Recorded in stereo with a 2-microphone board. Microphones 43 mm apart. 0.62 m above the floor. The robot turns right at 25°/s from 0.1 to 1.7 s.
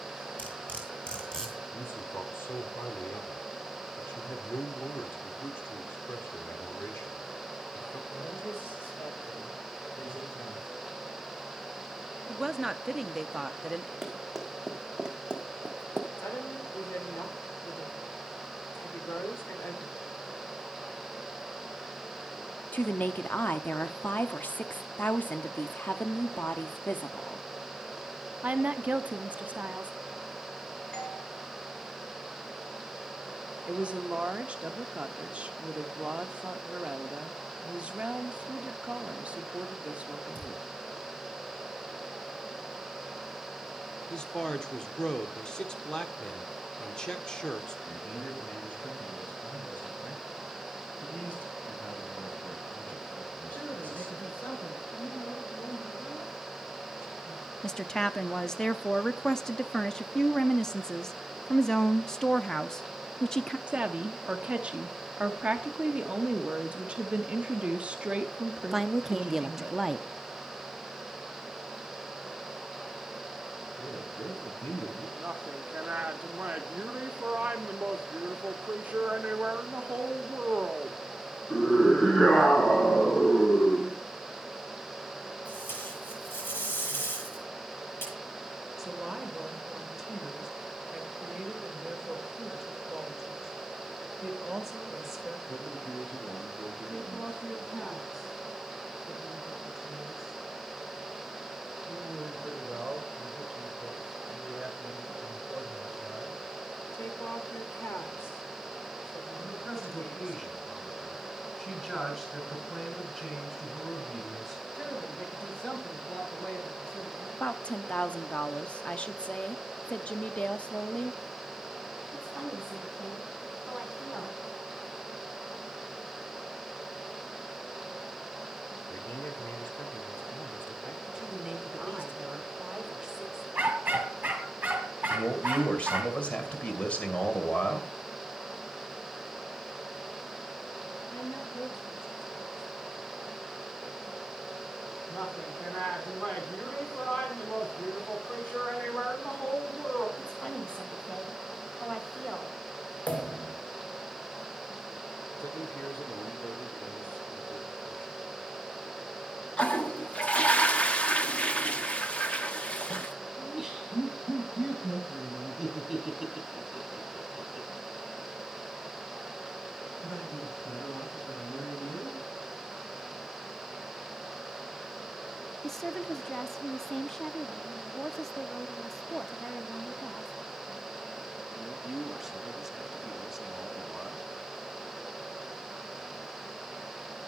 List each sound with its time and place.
0.4 s cutlery clinking: 40° left (ahead or behind), 2.5 m; by 1.5 s 15° left (ahead or behind), 2.5 m
1.7 s a man speaking: 60° left (ahead or behind), 1.7 m
8.1 s a man speaking: 65° left (ahead or behind), 9.5 m
12.3 s a woman speaking: 10° right (ahead or behind), 0.5 m
14.0 s running footsteps: centre (ahead or behind), 2.5 m; by 16.1 s 50° right (ahead or behind), 1.1 m
16.2 s a woman speaking: 60° left (ahead or behind), 2.5 m
22.7 s a woman speaking: 40° left (ahead or behind), 0.7 m
28.4 s a woman speaking: 40° right (ahead or behind), 0.7 m
30.9 s a doorbell: 15° left (ahead or behind), 1.9 m
33.7 s a woman speaking: 30° right (ahead or behind), 0.9 m
40.4 s a thud: 55° left (ahead or behind), 8.5 m
44.1 s a man speaking: 15° left (ahead or behind), 1.3 m
47.9 s a man speaking: 40° left (ahead or behind), 5.5 m
53.5 s a man speaking: 55° left (ahead or behind), 7 m
54.9 s a woman speaking: 70° left (ahead or behind), 6.5 m
57.6 s a woman speaking: 10° left (ahead or behind), 0.6 m
63.7 s a woman speaking: 30° right (ahead or behind), 0.9 m
68.7 s a woman speaking: 10° right (ahead or behind), 0.6 m
73.8 s a man speaking: 60° left (ahead or behind), 9 m
75.2 s a woman speaking: 40° right (ahead or behind), 1.4 m
81.5 s a scream: 30° left (ahead or behind), 4.5 m
85.5 s tape being pulled: 60° left (ahead or behind), 9 m
88.8 s a woman speaking: 10° right (ahead or behind), 2 m
95.5 s a man speaking: 60° left (ahead or behind), 7.5 m
96.8 s a woman speaking: centre (ahead or behind), 4.5 m
101.9 s a man speaking: 5° right (ahead or behind), 2.5 m
106.9 s a woman speaking: 65° left (ahead or behind), 2 m
109.4 s a man speaking: 10° left (ahead or behind), 6 m
114.7 s a man speaking: 20° left (ahead or behind), 4.5 m
117.4 s a woman speaking: 25° left (ahead or behind), 0.7 m
122.1 s a woman speaking: 35° left (ahead or behind), 4.5 m
128.9 s a man speaking: 55° left (ahead or behind), 1.4 m
131.1 s a woman speaking: 15° right (ahead or behind), 2.5 m
133.6 s a dog barking: 45° right (ahead or behind), 2.0 m
135.1 s a man speaking: 30° left (ahead or behind), 2.5 m
141.1 s a woman speaking: 85° left, 8.5 m
145.1 s a woman speaking: 25° left (ahead or behind), 5 m
150.2 s a woman speaking: 25° left (ahead or behind), 3 m
153.1 s a pop: 35° left (ahead or behind), 1.3 m
155.4 s a man speaking: 45° left (ahead or behind), 1.9 m
159.6 s a toilet flushing: 30° left (ahead or behind), 0.8 m
163.4 s laughter: 10° right (ahead or behind), 4 m
170.0 s a man speaking: 50° left (ahead or behind), 8 m
175.6 s a woman speaking: 5° left (ahead or behind), 0.8 m
181.5 s a man speaking: 10° right (ahead or behind), 1.1 m